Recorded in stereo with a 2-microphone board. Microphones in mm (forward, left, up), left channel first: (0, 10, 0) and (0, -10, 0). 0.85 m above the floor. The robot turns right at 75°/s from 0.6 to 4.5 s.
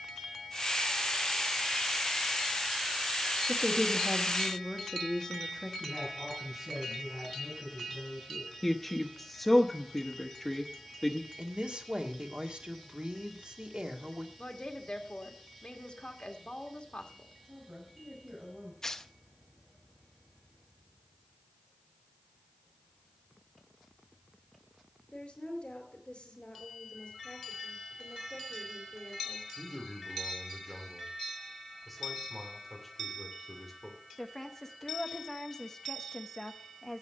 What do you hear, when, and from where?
3.5 s a woman speaking: 15° right, 1.6 m; by 5.7 s 60° left, 1.6 m
5.8 s a man speaking: 15° right (ahead or behind), 5 m
8.6 s a woman speaking: 15° left (ahead or behind), 1.0 m
11.4 s a woman speaking: 70° right (ahead or behind), 1.8 m
14.4 s a woman speaking: 65° left (ahead or behind), 1.9 m
17.5 s a woman speaking: 65° right (ahead or behind), 4.5 m
18.8 s tearing paper: 25° left (ahead or behind), 0.8 m
25.1 s a woman speaking: 70° left (ahead or behind), 4 m
29.6 s a man speaking: centre (ahead or behind), 2.5 m
34.2 s a woman speaking: 25° left (ahead or behind), 1.1 m